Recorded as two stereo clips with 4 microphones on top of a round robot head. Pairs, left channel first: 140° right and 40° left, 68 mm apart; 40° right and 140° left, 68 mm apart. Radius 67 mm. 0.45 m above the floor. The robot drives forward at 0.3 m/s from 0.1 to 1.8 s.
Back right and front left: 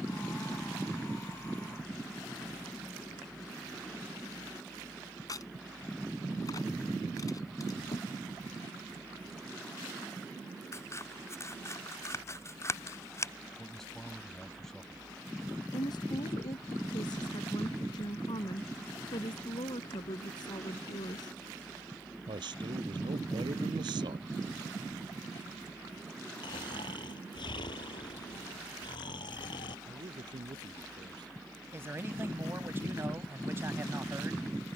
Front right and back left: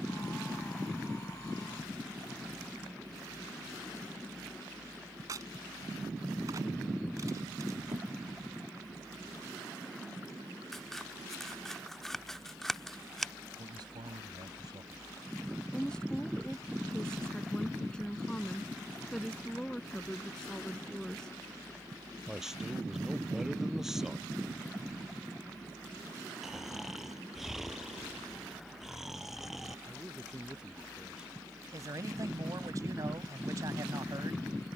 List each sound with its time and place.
5.3 s a crack: 175° right
7.9 s a thud: 175° right
10.7 s scissors: 125° right
13.6 s a man speaking: 140° left
15.7 s a woman speaking: 120° right
22.3 s a man speaking: 55° left
26.4 s snoring: 135° right
29.9 s a man speaking: 60° left
31.7 s a man speaking: 100° left